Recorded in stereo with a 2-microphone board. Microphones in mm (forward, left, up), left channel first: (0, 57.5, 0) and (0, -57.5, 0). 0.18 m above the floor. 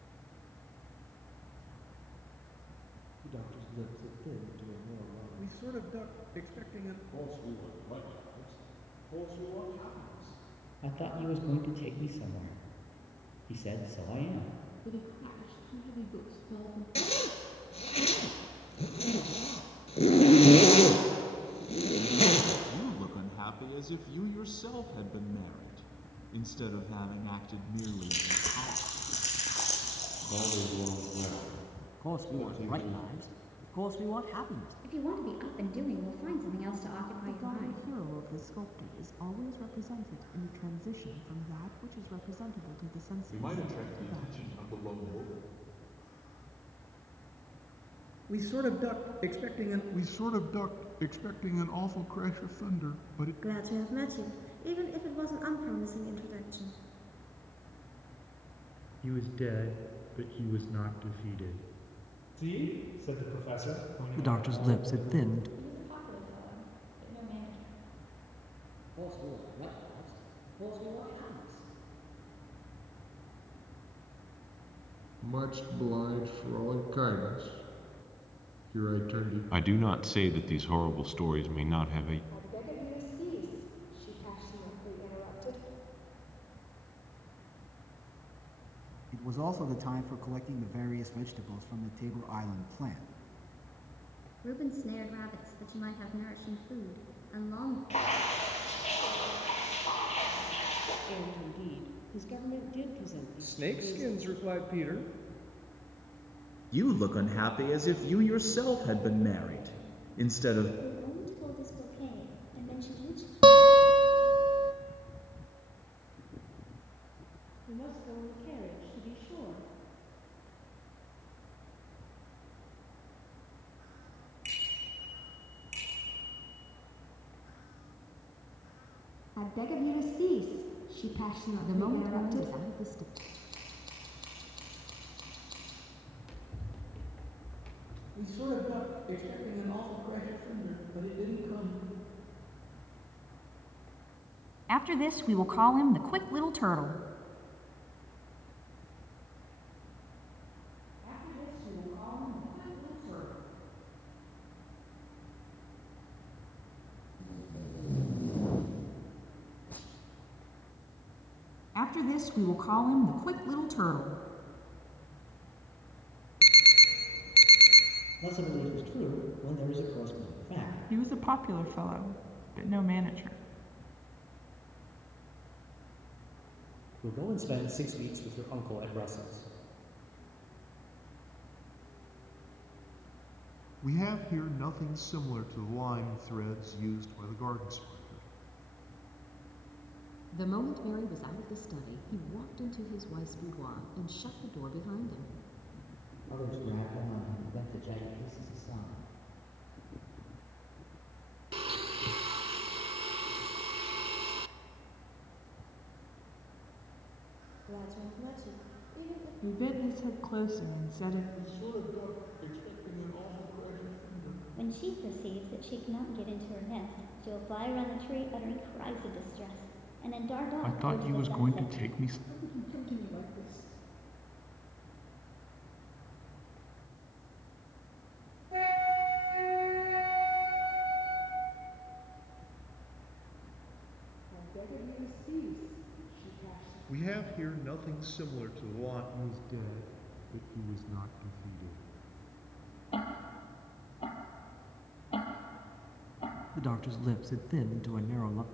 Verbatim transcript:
The doctors lips had thinned to a more line. We sort of ducked, expecting an Of course we weren't quite ducks. Of course we want happiness. I thought you was going to take me somewhere. He said, so I am. With a crash, two heavy books fell from You look unhappy as if you yourself had been married, instead of having acted merely as a couple. Of course we want bright lives. Of course we want happiness. If you want to be up and doing, we'll find something else to occupy your mind. The hero of the sculptor is always represented in the transition from that which is representable to the senses. We might attract the attention of the lone wolf. We sort of ducked, expecting an We sort of ducked, expecting an awful crash of thunder, but it Glad to have met you, even if it was an unpromising introduction. He was dead, but he was not defeated. See, said the professor. The doctor's lips had thinned. He was a popular fellow, but no manager. Of course we want bright lives. Of course we want happiness. Much obliged for all your kindness. Here I turned to I do not say that these horrible stories may not have a I beg of you to cease, she passionately interrupted. It was also the time for collecting the various vegetables from the Tabor Island plant. Reuben snared rabbits that you might have nourishing food, and long And indeed, his government did present these Snakeskins, replied Peter. You look unhappy as if you yourself had been married, instead of We only told this bouquet and mentioned which We must go in the carriage, to be sure. I beg of you to cease, she passionately The moment interrupted. Out of the stick. We sort of ducked, expecting an awful crash of thunder, but it didn't come. After this, we will call him the Quick Little Turtle. After this, we will call him the Quick Little Turtle. After this, we will call him the Quick Little Turtle. Less of it is true when there is a corresponding fact. He was a popular fellow, but no manager. We'll go and spend six weeks with your uncle at Brussels. We have here nothing similar to the line threads used by the garden spider. The moment Mary was out of the study, he walked into his wife's boudoir and shut the door behind him. Others grabbed him and bent the jagged pieces aside. Glad to have met you, even if He bent his head closer and said it. We sort of ducked, expecting an awful crash of thunder. When she perceives that she cannot get into her nest, she will fly around the tree uttering cries of distress, and then dart off. I thought you was going to take me. How could you come to me like this? We have here nothing similar to the line. He was dead, but he was not defeated. The doctor's lips had thinned to a narrow line.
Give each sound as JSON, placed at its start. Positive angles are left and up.
{"t": 3.2, "sound": "a man speaking", "side_deg": -55, "distance_m": 3.5}
{"t": 5.4, "sound": "a man speaking", "side_deg": -20, "distance_m": 3.0}
{"t": 7.1, "sound": "a man speaking", "side_deg": 65, "distance_m": 6.0}
{"t": 10.8, "sound": "a man speaking", "side_deg": 70, "distance_m": 4.0}
{"t": 14.8, "sound": "a woman speaking", "side_deg": 50, "distance_m": 2.5}
{"t": 16.9, "sound": "a zipper", "side_deg": 60, "distance_m": 1.9}
{"t": 22.7, "sound": "a man speaking", "side_deg": 40, "distance_m": 1.3}
{"t": 27.8, "sound": "chewing", "side_deg": 85, "distance_m": 4.0}
{"t": 30.3, "sound": "a man speaking", "side_deg": 75, "distance_m": 4.5}
{"t": 32.0, "sound": "a man speaking", "side_deg": 20, "distance_m": 1.1}
{"t": 34.8, "sound": "a woman speaking", "side_deg": -10, "distance_m": 4.0}
{"t": 37.3, "sound": "a woman speaking", "side_deg": -25, "distance_m": 1.3}
{"t": 43.3, "sound": "a man speaking", "side_deg": 5, "distance_m": 8.5}
{"t": 48.3, "sound": "a man speaking", "side_deg": -25, "distance_m": 2.5}
{"t": 49.9, "sound": "a man speaking", "side_deg": 30, "distance_m": 1.1}
{"t": 53.4, "sound": "a woman speaking", "side_deg": -20, "distance_m": 2.5}
{"t": 59.0, "sound": "a man speaking", "side_deg": 15, "distance_m": 3.0}
{"t": 62.4, "sound": "a man speaking", "side_deg": 70, "distance_m": 6.5}
{"t": 64.2, "sound": "a man speaking", "side_deg": 0, "distance_m": 1.1}
{"t": 65.6, "sound": "a woman speaking", "side_deg": -75, "distance_m": 7.0}
{"t": 68.9, "sound": "a man speaking", "side_deg": -65, "distance_m": 3.5}
{"t": 75.2, "sound": "a man speaking", "side_deg": -50, "distance_m": 2.0}
{"t": 79.5, "sound": "a man speaking", "side_deg": -5, "distance_m": 1.1}
{"t": 82.3, "sound": "a woman speaking", "side_deg": 55, "distance_m": 7.0}
{"t": 89.1, "sound": "a man speaking", "side_deg": -20, "distance_m": 1.1}
{"t": 94.4, "sound": "a woman speaking", "side_deg": 25, "distance_m": 2.5}
{"t": 97.9, "sound": "dripping", "side_deg": 70, "distance_m": 6.5}
{"t": 101.1, "sound": "a woman speaking", "side_deg": 75, "distance_m": 4.0}
{"t": 103.4, "sound": "a man speaking", "side_deg": -15, "distance_m": 2.5}
{"t": 106.7, "sound": "a man speaking", "side_deg": 25, "distance_m": 1.9}
{"t": 110.8, "sound": "a woman speaking", "side_deg": 60, "distance_m": 6.5}
{"t": 113.4, "sound": "a guitar", "side_deg": -45, "distance_m": 1.2}
{"t": 117.7, "sound": "a woman speaking", "side_deg": 10, "distance_m": 4.0}
{"t": 124.5, "sound": "a bicycle bell", "side_deg": -85, "distance_m": 8.0}
{"t": 129.4, "sound": "a woman speaking", "side_deg": 40, "distance_m": 1.7}
{"t": 131.6, "sound": "a woman speaking", "side_deg": -35, "distance_m": 1.4}
{"t": 133.2, "sound": "scissors", "side_deg": -35, "distance_m": 6.5}
{"t": 136.1, "sound": "running footsteps", "side_deg": -5, "distance_m": 7.5}
{"t": 138.2, "sound": "a man speaking", "side_deg": -55, "distance_m": 8.5}
{"t": 144.7, "sound": "a woman speaking", "side_deg": -15, "distance_m": 1.1}
{"t": 151.0, "sound": "a woman speaking", "side_deg": -75, "distance_m": 7.0}
{"t": 157.2, "sound": "tape being pulled", "side_deg": 15, "distance_m": 2.5}
{"t": 161.8, "sound": "a woman speaking", "side_deg": 30, "distance_m": 1.4}
{"t": 166.4, "sound": "an alarm", "side_deg": 60, "distance_m": 1.6}
{"t": 168.2, "sound": "a man speaking", "side_deg": 70, "distance_m": 5.5}
{"t": 170.9, "sound": "a woman speaking", "side_deg": -15, "distance_m": 1.3}
{"t": 177.0, "sound": "a man speaking", "side_deg": -25, "distance_m": 4.0}
{"t": 183.8, "sound": "a man speaking", "side_deg": 30, "distance_m": 1.2}
{"t": 190.3, "sound": "a woman speaking", "side_deg": 40, "distance_m": 2.0}
{"t": 196.3, "sound": "a man speaking", "side_deg": 80, "distance_m": 7.5}
{"t": 201.5, "sound": "a blender", "side_deg": -55, "distance_m": 0.6}
{"t": 207.7, "sound": "a woman speaking", "side_deg": -25, "distance_m": 5.0}
{"t": 209.4, "sound": "a woman speaking", "side_deg": 40, "distance_m": 2.0}
{"t": 211.3, "sound": "a man speaking", "side_deg": 75, "distance_m": 8.0}
{"t": 214.6, "sound": "a woman speaking", "side_deg": 10, "distance_m": 5.0}
{"t": 220.6, "sound": "a man speaking", "side_deg": 10, "distance_m": 1.6}
{"t": 222.3, "sound": "a man speaking", "side_deg": 45, "distance_m": 3.0}
{"t": 228.5, "sound": "a flute", "side_deg": -50, "distance_m": 2.0}
{"t": 234.3, "sound": "a woman speaking", "side_deg": 50, "distance_m": 4.0}
{"t": 236.9, "sound": "a man speaking", "side_deg": 10, "distance_m": 2.5}
{"t": 239.1, "sound": "a man speaking", "side_deg": -35, "distance_m": 1.6}
{"t": 242.9, "sound": "ticking", "side_deg": 55, "distance_m": 3.0}
{"t": 246.6, "sound": "a man speaking", "side_deg": 0, "distance_m": 1.1}